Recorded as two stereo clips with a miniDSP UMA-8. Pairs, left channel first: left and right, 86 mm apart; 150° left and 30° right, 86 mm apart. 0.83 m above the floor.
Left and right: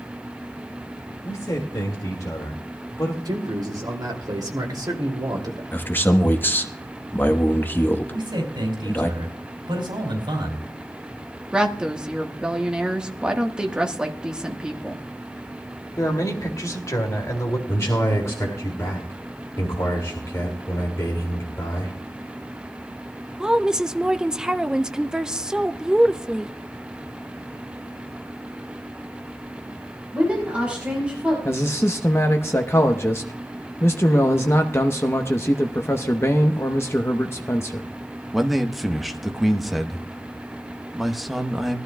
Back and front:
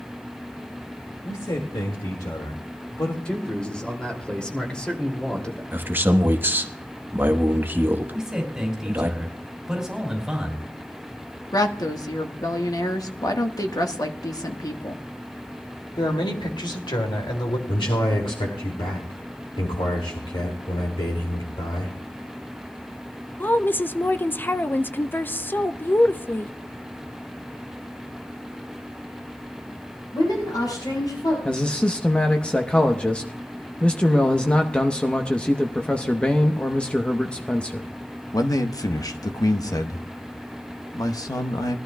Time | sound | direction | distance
1.2 | a man speaking | 125° left | 1.7 m
3.2 | a man speaking | 130° right | 2.5 m
5.7 | a man speaking | 30° left | 1.1 m
8.1 | a man speaking | 115° right | 4 m
11.5 | a woman speaking | 170° right | 1.3 m
16.0 | a man speaking | 135° left | 2 m
17.7 | a man speaking | 145° left | 2.5 m
23.4 | a woman speaking | 165° right | 0.5 m
30.1 | a woman speaking | 170° right | 5.5 m
31.4 | a man speaking | 90° left | 0.8 m
38.3 | a man speaking | straight behind | 1.0 m